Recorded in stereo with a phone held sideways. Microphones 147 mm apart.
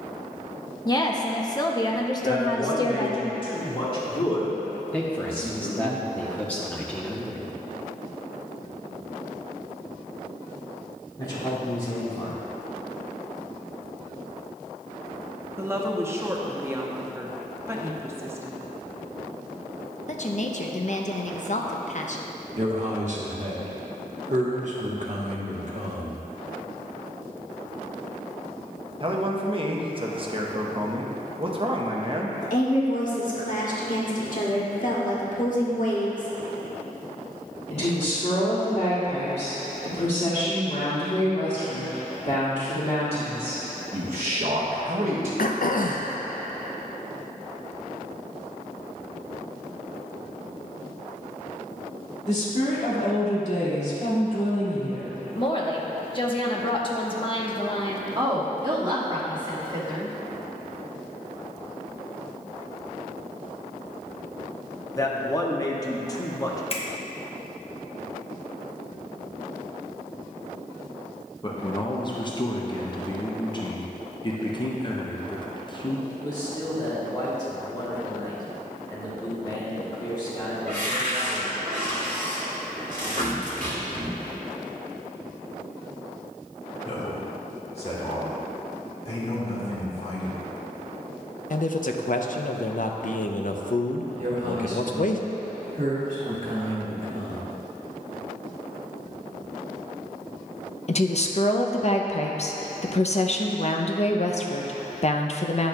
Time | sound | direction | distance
0.8 | a woman speaking | 25° left (ahead or behind) | 0.6 m
2.2 | a man speaking | 35° left (ahead or behind) | 1.8 m
4.9 | a man speaking | 10° left (ahead or behind) | 0.8 m
11.2 | a man speaking | 25° left (ahead or behind) | 2.5 m
15.6 | a woman speaking | 15° right (ahead or behind) | 0.7 m
20.1 | a woman speaking | 50° left (ahead or behind) | 0.7 m
22.6 | a man speaking | 50° right (ahead or behind) | 1.2 m
29.0 | a man speaking | 35° right (ahead or behind) | 0.9 m
32.4 | a woman speaking | 60° left (ahead or behind) | 1.4 m
37.7 | a woman speaking | 50° left (ahead or behind) | 1.9 m
43.9 | a man speaking | 50° right (ahead or behind) | 1.0 m
45.4 | throat clearing | 65° left (ahead or behind) | 0.5 m
52.3 | a woman speaking | 50° left (ahead or behind) | 2 m
55.4 | a woman speaking | 35° left (ahead or behind) | 0.9 m
58.1 | a woman speaking | 30° right (ahead or behind) | 2 m
65.0 | a man speaking | 25° left (ahead or behind) | 0.7 m
66.7 | a finger snap | 40° left (ahead or behind) | 0.8 m
71.4 | a man speaking | 30° left (ahead or behind) | 0.6 m
76.1 | a man speaking | 30° left (ahead or behind) | 2.5 m
80.7 | a cupboard door | 55° right (ahead or behind) | 1.6 m
86.8 | a man speaking | 45° left (ahead or behind) | 1.5 m
91.5 | a man speaking | 60° left (ahead or behind) | 0.5 m
94.2 | a man speaking | 60° right (ahead or behind) | 2.5 m
100.9 | a woman speaking | 45° left (ahead or behind) | 0.6 m